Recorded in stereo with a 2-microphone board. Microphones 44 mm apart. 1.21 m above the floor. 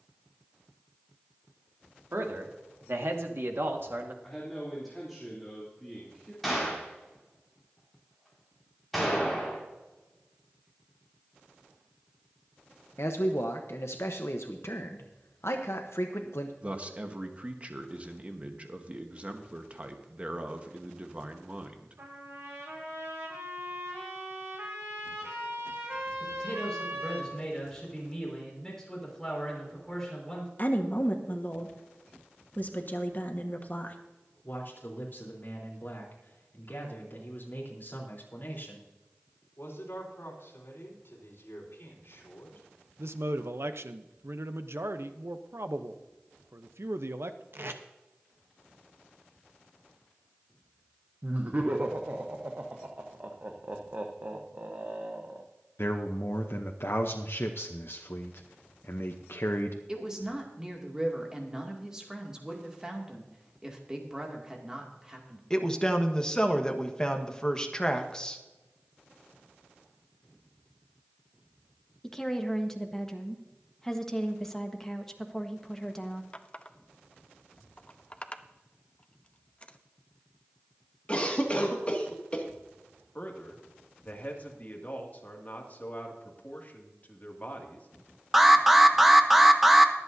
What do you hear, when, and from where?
2.1 s a man speaking: 70° right (ahead or behind), 2 m; by 4.1 s 50° right (ahead or behind), 1.6 m
4.2 s a man speaking: centre (ahead or behind), 3 m
6.4 s a gunshot: 5° left (ahead or behind), 5.5 m
13.0 s a man speaking: 80° left, 1.0 m
16.6 s a man speaking: 30° right (ahead or behind), 1.2 m
22.0 s a trumpet: 85° right, 6.5 m
26.2 s a man speaking: 15° left (ahead or behind), 5.5 m
30.6 s a woman speaking: 40° left (ahead or behind), 1.4 m
34.4 s a man speaking: 50° left (ahead or behind), 3.5 m
39.6 s a man speaking: 65° left (ahead or behind), 4 m
43.0 s a man speaking: 75° right (ahead or behind), 0.8 m
47.5 s tape being pulled: 60° right (ahead or behind), 0.9 m
51.2 s laughter: 45° right (ahead or behind), 1.0 m
55.8 s a man speaking: 60° left (ahead or behind), 0.8 m
59.9 s a woman speaking: 15° right (ahead or behind), 2.5 m
65.5 s a man speaking: 20° left (ahead or behind), 1.3 m
72.0 s a woman speaking: 10° left (ahead or behind), 1.3 m
76.3 s a running tap: 25° left (ahead or behind), 0.7 m
81.1 s a cough: 30° left (ahead or behind), 2 m
83.2 s a man speaking: 40° left (ahead or behind), 2 m
88.3 s an alarm: 5° right (ahead or behind), 0.9 m